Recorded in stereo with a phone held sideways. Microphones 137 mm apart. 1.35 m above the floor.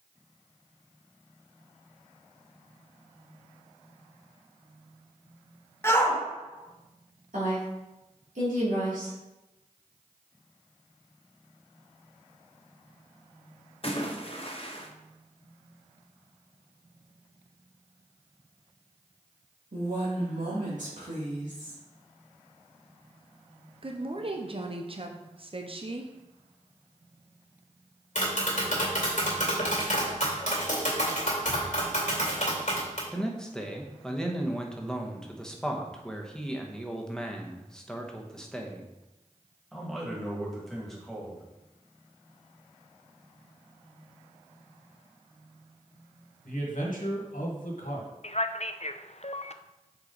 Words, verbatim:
five. Indian rice. One moment, please. Good morning, Johnny Chuck, said she. The next day, Olenin went alone to the spot where he and the old man startled the stag. How might I know what the thing is called? The Adventure of the Cart. He's right beneath you.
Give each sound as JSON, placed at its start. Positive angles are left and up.
{"t": 5.8, "sound": "a shout", "side_deg": 20, "distance_m": 1.1}
{"t": 7.3, "sound": "a woman speaking", "side_deg": -80, "distance_m": 3.0}
{"t": 13.8, "sound": "a splash", "side_deg": 45, "distance_m": 1.1}
{"t": 19.7, "sound": "a woman speaking", "side_deg": -75, "distance_m": 2.0}
{"t": 23.8, "sound": "a woman speaking", "side_deg": -45, "distance_m": 0.6}
{"t": 28.1, "sound": "tapping", "side_deg": 65, "distance_m": 2.5}
{"t": 33.1, "sound": "a man speaking", "side_deg": 5, "distance_m": 1.0}
{"t": 39.7, "sound": "a man speaking", "side_deg": 0, "distance_m": 2.0}
{"t": 46.5, "sound": "a man speaking", "side_deg": 80, "distance_m": 1.9}
{"t": 48.2, "sound": "a man speaking", "side_deg": 55, "distance_m": 0.5}